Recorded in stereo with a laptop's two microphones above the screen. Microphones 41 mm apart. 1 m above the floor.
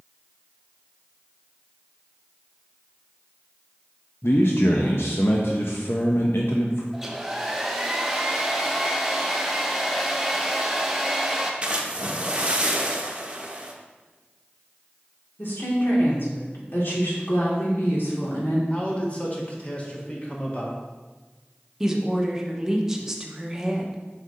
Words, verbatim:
These journeys cemented a firm and intimate The stranger answered that she should gladly be useful and an- How did such a catastrophe come about? He's ordered her leeches to her head.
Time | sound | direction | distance
4.2 | a man speaking | 70° left (ahead or behind) | 0.7 m
6.9 | a hair dryer | 10° right (ahead or behind) | 1.0 m
11.6 | a splash | 25° right (ahead or behind) | 0.9 m
15.4 | a woman speaking | 60° left (ahead or behind) | 2.5 m
18.7 | a man speaking | 30° left (ahead or behind) | 1.6 m
21.8 | a woman speaking | 10° right (ahead or behind) | 1.0 m